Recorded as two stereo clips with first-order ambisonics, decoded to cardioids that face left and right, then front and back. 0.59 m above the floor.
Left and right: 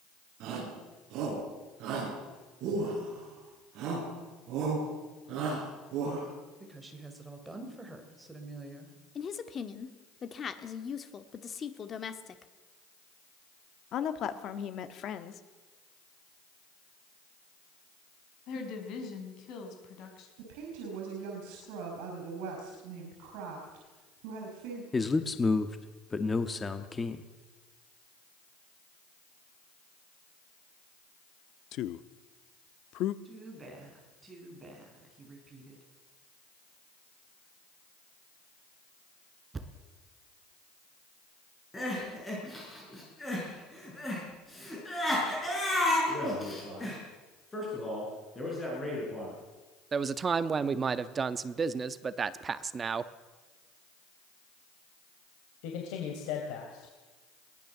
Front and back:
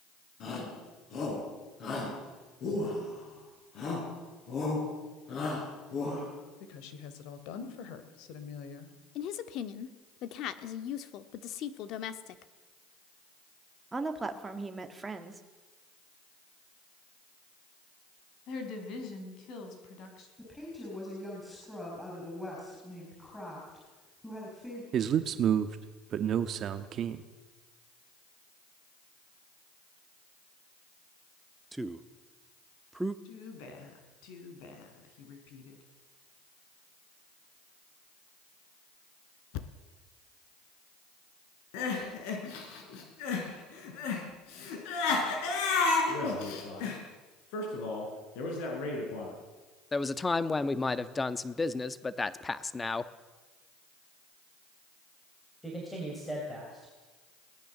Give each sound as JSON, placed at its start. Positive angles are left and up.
{"t": 0.4, "sound": "a shout", "azimuth_deg": -50, "distance_m": 7.5}
{"t": 6.6, "sound": "a woman speaking", "azimuth_deg": -10, "distance_m": 3.0}
{"t": 9.2, "sound": "a woman speaking", "azimuth_deg": 30, "distance_m": 1.3}
{"t": 13.9, "sound": "a woman speaking", "azimuth_deg": 110, "distance_m": 1.4}
{"t": 18.5, "sound": "a woman speaking", "azimuth_deg": 45, "distance_m": 5.0}
{"t": 20.4, "sound": "a woman speaking", "azimuth_deg": -85, "distance_m": 5.5}
{"t": 24.9, "sound": "a man speaking", "azimuth_deg": 160, "distance_m": 0.9}
{"t": 31.7, "sound": "a man speaking", "azimuth_deg": 95, "distance_m": 0.9}
{"t": 33.2, "sound": "a woman speaking", "azimuth_deg": -10, "distance_m": 5.5}
{"t": 39.5, "sound": "a thud", "azimuth_deg": -15, "distance_m": 1.7}
{"t": 41.7, "sound": "crying", "azimuth_deg": 5, "distance_m": 5.5}
{"t": 46.1, "sound": "a man speaking", "azimuth_deg": 10, "distance_m": 7.0}
{"t": 49.9, "sound": "a man speaking", "azimuth_deg": -65, "distance_m": 0.6}
{"t": 55.6, "sound": "a man speaking", "azimuth_deg": 85, "distance_m": 3.5}